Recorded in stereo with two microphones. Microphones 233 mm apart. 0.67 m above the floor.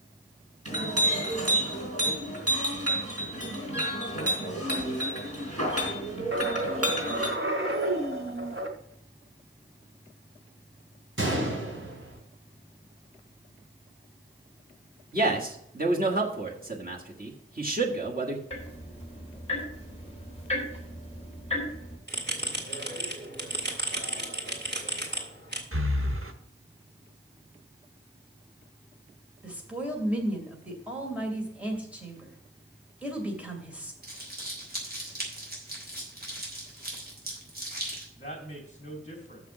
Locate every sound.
0.7 s a clink: 90° right, 4 m
6.3 s a dropped coin: 60° right (ahead or behind), 1.6 m
7.7 s a child speaking: 35° right (ahead or behind), 4.5 m
11.2 s a gunshot: 60° right (ahead or behind), 3 m
15.1 s a man speaking: 40° right (ahead or behind), 1.5 m
18.5 s ticking: 25° left (ahead or behind), 3 m
22.1 s a bell: 45° right (ahead or behind), 2.0 m
25.7 s breathing: 65° right (ahead or behind), 1.0 m
29.4 s a woman speaking: 5° right (ahead or behind), 2.5 m
34.0 s crumpling: 40° right (ahead or behind), 3.5 m
38.2 s a woman speaking: 30° left (ahead or behind), 3 m